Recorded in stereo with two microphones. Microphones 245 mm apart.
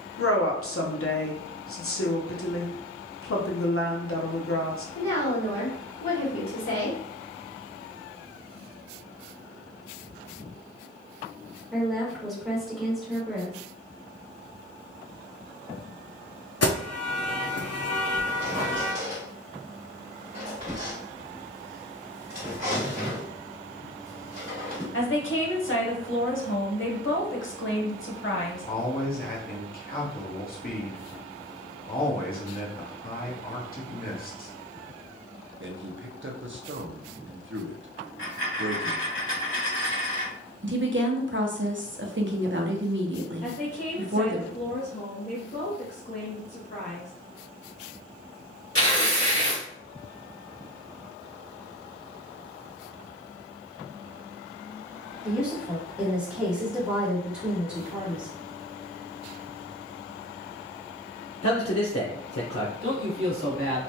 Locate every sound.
0.2 s a woman speaking: 60° left (ahead or behind), 0.7 m
5.0 s a woman speaking: 80° left, 1.5 m
11.7 s a woman speaking: centre (ahead or behind), 1.1 m
16.6 s an alarm: 80° left, 0.6 m
18.1 s a squeak: 35° right (ahead or behind), 1.6 m
24.9 s a woman speaking: 55° left (ahead or behind), 0.8 m
28.7 s a man speaking: 35° left (ahead or behind), 1.0 m
35.6 s a man speaking: 50° right (ahead or behind), 0.5 m
38.0 s a dropped coin: 50° left (ahead or behind), 1.1 m
40.6 s a woman speaking: 50° right (ahead or behind), 0.6 m
43.4 s a woman speaking: 30° left (ahead or behind), 0.7 m
48.8 s tearing paper: 60° left (ahead or behind), 1.3 m
55.2 s a woman speaking: 10° right (ahead or behind), 1.0 m
61.4 s a man speaking: 70° left (ahead or behind), 0.6 m
62.8 s a man speaking: 65° right (ahead or behind), 1.2 m